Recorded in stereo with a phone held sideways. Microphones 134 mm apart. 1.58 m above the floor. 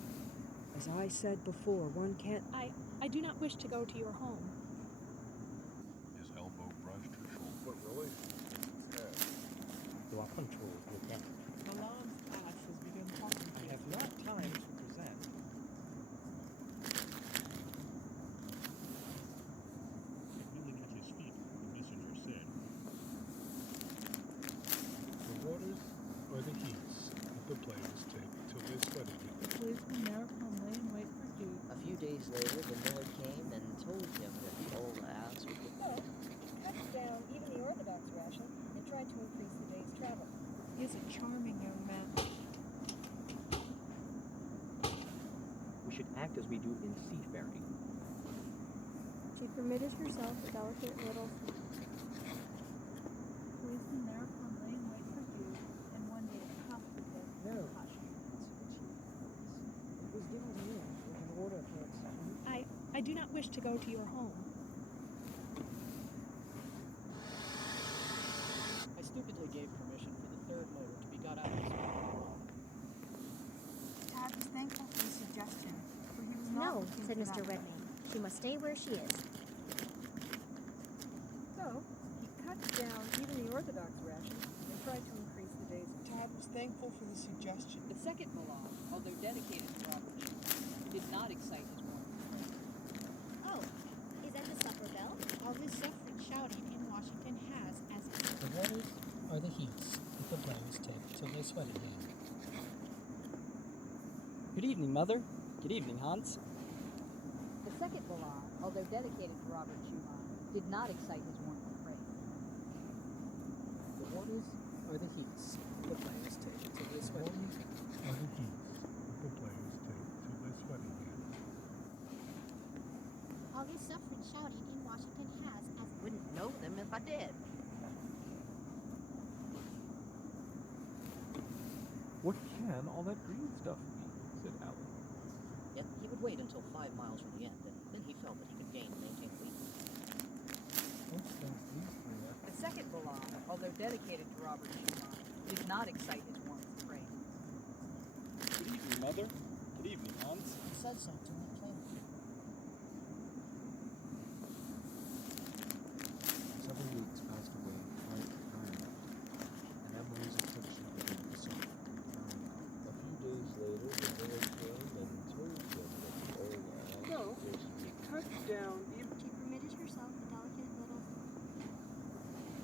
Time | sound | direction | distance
0.7 | a woman speaking | 85° left | ?
2.5 | a woman speaking | 50° right (ahead or behind) | ?
6.2 | a man speaking | centre (ahead or behind) | ?
7.7 | a man speaking | 20° right (ahead or behind) | ?
10.1 | a man speaking | 75° left (ahead or behind) | ?
11.7 | a woman speaking | 75° left (ahead or behind) | ?
13.5 | a man speaking | 85° right | ?
20.5 | a man speaking | 75° left (ahead or behind) | ?
25.3 | a man speaking | 10° right (ahead or behind) | ?
29.4 | a woman speaking | 5° right (ahead or behind) | ?
31.7 | a man speaking | 5° right (ahead or behind) | ?
35.8 | a woman speaking | 60° left (ahead or behind) | ?
40.8 | a woman speaking | 75° left (ahead or behind) | ?
42.2 | a door slam | 55° left (ahead or behind) | ?
45.9 | a man speaking | 15° left (ahead or behind) | ?
49.4 | a woman speaking | 20° right (ahead or behind) | ?
53.5 | a woman speaking | 20° left (ahead or behind) | ?
57.4 | a man speaking | 30° left (ahead or behind) | ?
62.5 | a woman speaking | 75° left (ahead or behind) | ?
67.1 | a hair dryer | 35° left (ahead or behind) | ?
69.0 | a man speaking | 60° right (ahead or behind) | ?
71.4 | an explosion | 75° right (ahead or behind) | ?
74.1 | a woman speaking | 20° left (ahead or behind) | ?
76.5 | a woman speaking | 20° left (ahead or behind) | ?
81.6 | a woman speaking | 15° left (ahead or behind) | ?
86.0 | a woman speaking | 70° left (ahead or behind) | ?
87.9 | a woman speaking | 70° right (ahead or behind) | ?
93.4 | a woman speaking | 70° left (ahead or behind) | ?
95.4 | a woman speaking | 85° left | ?
98.4 | a man speaking | 45° left (ahead or behind) | ?
104.6 | a man speaking | 50° left (ahead or behind) | ?
107.7 | a woman speaking | 35° right (ahead or behind) | ?
114.0 | a man speaking | 25° left (ahead or behind) | ?
117.0 | a man speaking | 10° left (ahead or behind) | ?
123.5 | a woman speaking | 35° right (ahead or behind) | ?
126.0 | a woman speaking | 5° right (ahead or behind) | ?
132.2 | a man speaking | 15° right (ahead or behind) | ?
135.8 | a man speaking | 50° right (ahead or behind) | ?
141.1 | a man speaking | 45° left (ahead or behind) | ?
142.5 | a woman speaking | 20° right (ahead or behind) | ?
148.6 | a man speaking | 85° left | ?
150.7 | a man speaking | 40° left (ahead or behind) | ?
156.6 | a man speaking | 30° right (ahead or behind) | ?
162.8 | a man speaking | 45° left (ahead or behind) | ?
167.1 | a woman speaking | 10° left (ahead or behind) | ?
169.2 | a woman speaking | 5° left (ahead or behind) | ?